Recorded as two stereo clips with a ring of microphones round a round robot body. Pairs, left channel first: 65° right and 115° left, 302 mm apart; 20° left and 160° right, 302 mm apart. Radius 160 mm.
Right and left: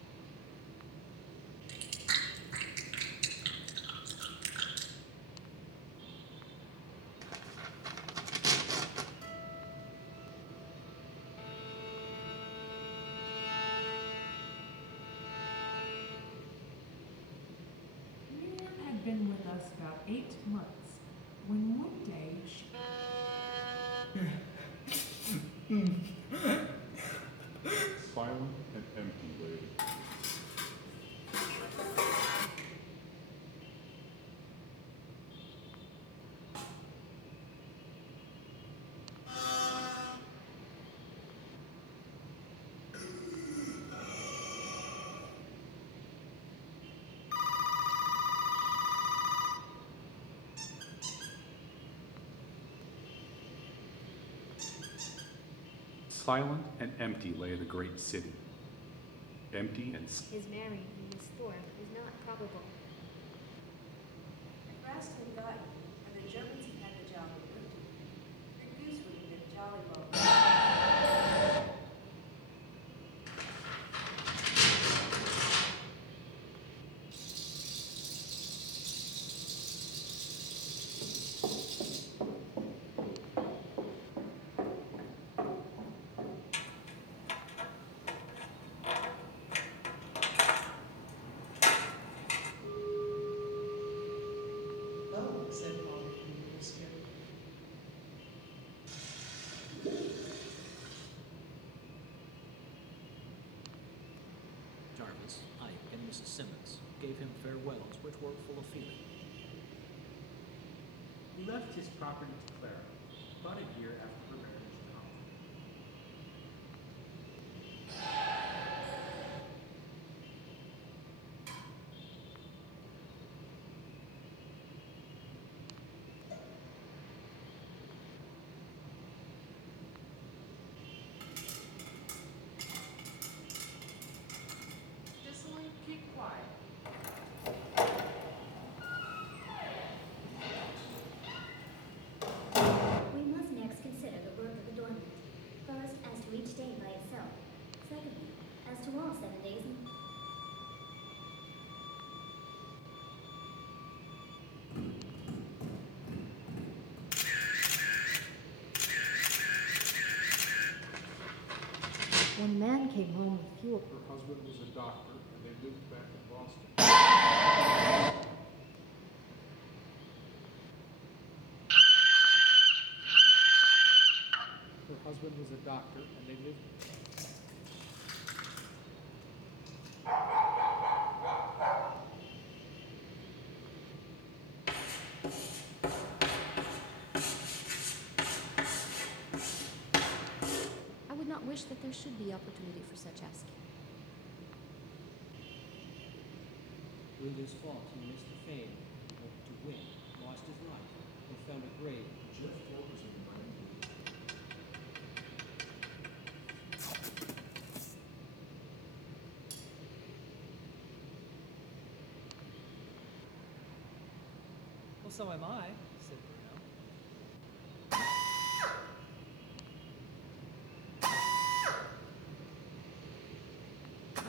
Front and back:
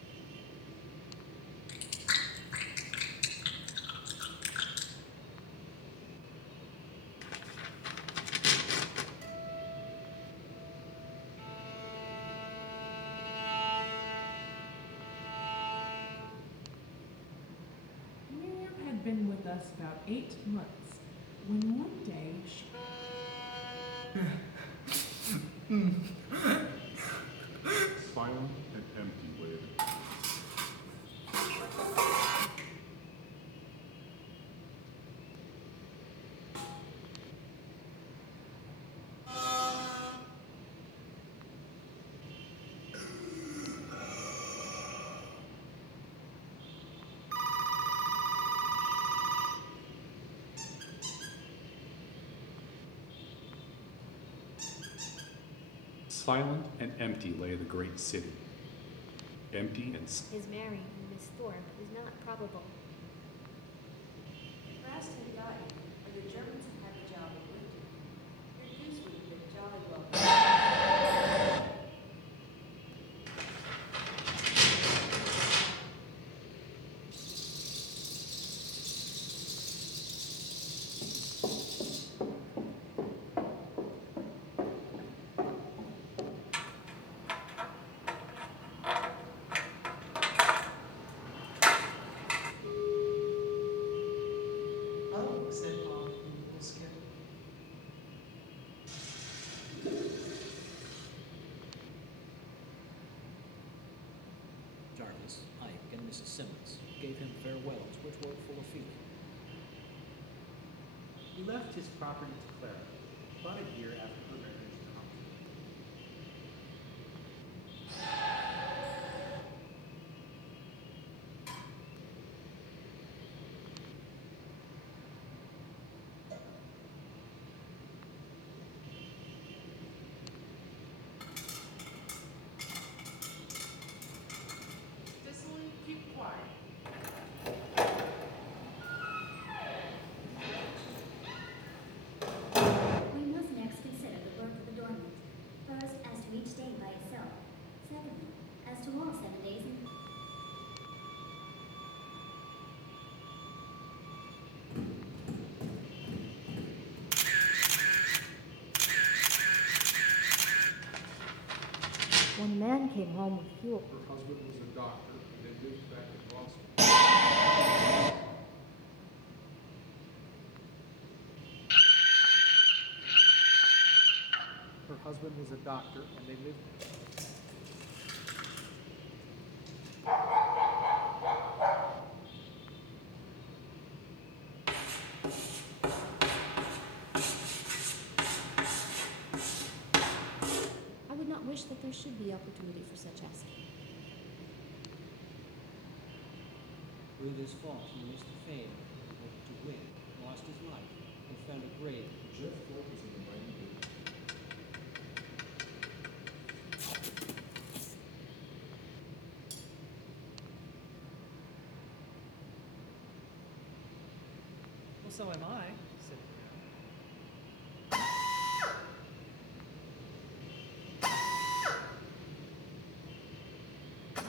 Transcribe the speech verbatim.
Been with us about eight months, when one day she... Silent and empty lady. Silent and empty lay the great city. Empty and... His marrying Miss Thorpe is not probable. Fast and gotten, and the Germans have had a jolly winter. It used to be a jolly well. Jarvis, Ike, and Missus Simmons gave him farewells which were full of feeling. He left his property to Clara about a year after her marriage to Humphrey. One man came home with fuel. Her husband was a doctor and they lived back in Boston. Her husband was a doctor and they lived... wish that there should be opportunity for such asking. Through this fault, he missed the fame, hoped to win, lost his life, and found a grave. Jeff Thorpe is in the Miami. Well, so am I, said Bruno.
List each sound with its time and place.
1.7 s chewing: 70° left, 1.7 m
7.2 s tearing paper: 40° left, 0.7 m
9.2 s a guitar: 170° right, 3.5 m
11.4 s a violin: 90° right, 1.3 m
18.3 s a woman speaking: 50° right, 1.2 m
22.7 s a violin: 105° left, 1.1 m
24.1 s crying: 135° right, 0.9 m
28.0 s a man speaking: 175° left, 0.7 m
29.8 s dishes clattering: 120° right, 0.5 m
32.6 s a finger snap: 170° left, 3.5 m
36.5 s a snare drum: 155° left, 2.0 m
39.3 s a blender: 90° right, 1.2 m
42.9 s breathing: 125° right, 3 m
47.3 s a phone ringing: 115° right, 0.7 m
50.6 s a squeak: 155° left, 2.5 m
56.1 s a man speaking: 10° left, 0.6 m
60.3 s a woman speaking: 25° right, 0.8 m
64.7 s a woman speaking: 125° left, 4.5 m
70.1 s a shout: 70° right, 1.1 m
73.3 s tearing paper: 115° right, 2.5 m
77.1 s a rattle: 135° left, 3 m
81.0 s running footsteps: 80° left, 1.7 m; by 86.3 s 135° left, 4 m
86.5 s scissors: 75° right, 0.5 m
92.6 s a bell: 130° right, 4.5 m
95.1 s a woman speaking: 175° left, 3.5 m
98.9 s a toilet flushing: 150° left, 3.5 m
105.0 s a man speaking: 145° left, 0.8 m
111.4 s a man speaking: 100° right, 0.9 m
117.9 s a shout: 150° left, 5.5 m
121.5 s dishes clattering: 85° left, 5 m
126.3 s a cowbell: 100° right, 1.2 m
131.2 s a pop: 110° left, 2.5 m
135.2 s a woman speaking: 150° left, 5.5 m
136.8 s a door slam: 70° right, 1.3 m
143.1 s a woman speaking: 145° left, 3 m
149.9 s a violin: 115° right, 1.7 m
154.7 s tapping: 115° right, 4.5 m
157.1 s a camera shutter: 130° right, 0.5 m
160.8 s tearing paper: 165° right, 0.9 m
162.4 s a woman speaking: 120° left, 0.5 m
163.9 s a man speaking: 130° right, 1.2 m
166.8 s a shout: 170° right, 0.6 m
171.7 s a scream: 75° left, 0.8 m
174.9 s a man speaking: 85° right, 0.5 m
176.8 s tearing paper: 100° right, 2.5 m
180.1 s a dog barking: 135° left, 6 m
184.7 s writing: 125° right, 1.3 m
191.1 s a woman speaking: 155° right, 0.5 m
197.2 s a man speaking: 110° right, 0.7 m
202.2 s a man speaking: 90° right, 5 m
203.8 s ticking: 60° left, 0.9 m
206.8 s tape being pulled: 5° right, 0.6 m
209.5 s cutlery clinking: 150° left, 2.5 m
215.0 s a man speaking: 165° left, 0.5 m
217.9 s a drill: 110° left, 1.7 m